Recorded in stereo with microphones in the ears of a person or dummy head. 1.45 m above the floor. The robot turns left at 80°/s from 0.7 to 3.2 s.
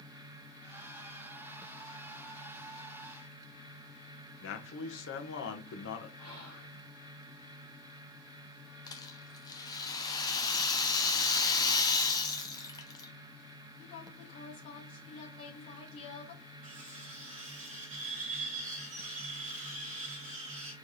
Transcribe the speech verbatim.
Naturally, San Lan could not have. You probably correspond to the young lady's idea of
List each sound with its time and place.
4.4 s a man speaking: 75° left (ahead or behind), 0.9 m
6.2 s whispering: 10° left (ahead or behind), 2 m
8.9 s a rattle: 20° left (ahead or behind), 0.5 m
13.8 s a woman speaking: 35° left (ahead or behind), 1.4 m
16.6 s cutlery clinking: 40° right (ahead or behind), 0.8 m